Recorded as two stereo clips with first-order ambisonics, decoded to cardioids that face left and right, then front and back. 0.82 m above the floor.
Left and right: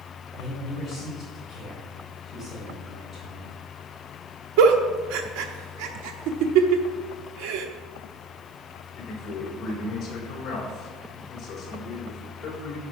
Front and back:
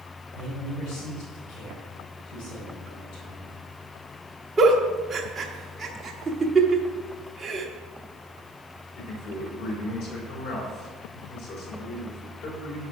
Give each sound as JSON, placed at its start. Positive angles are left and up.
{"t": 0.3, "sound": "a man speaking", "azimuth_deg": -5, "distance_m": 3.5}
{"t": 4.6, "sound": "a giggle", "azimuth_deg": -105, "distance_m": 0.8}
{"t": 9.0, "sound": "a man speaking", "azimuth_deg": 25, "distance_m": 3.0}